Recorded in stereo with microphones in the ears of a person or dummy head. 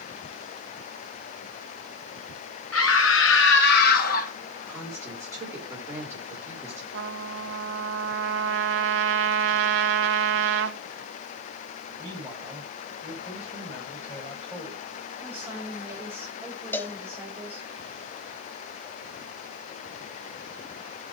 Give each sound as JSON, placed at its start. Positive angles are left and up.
{"t": 2.7, "sound": "a scream", "side_deg": 85, "distance_m": 2.5}
{"t": 4.7, "sound": "a woman speaking", "side_deg": -10, "distance_m": 5.5}
{"t": 6.9, "sound": "a trumpet", "side_deg": -75, "distance_m": 1.3}
{"t": 12.0, "sound": "a man speaking", "side_deg": 15, "distance_m": 9.5}
{"t": 15.2, "sound": "a woman speaking", "side_deg": -10, "distance_m": 7.5}
{"t": 16.7, "sound": "a cowbell", "side_deg": 10, "distance_m": 1.0}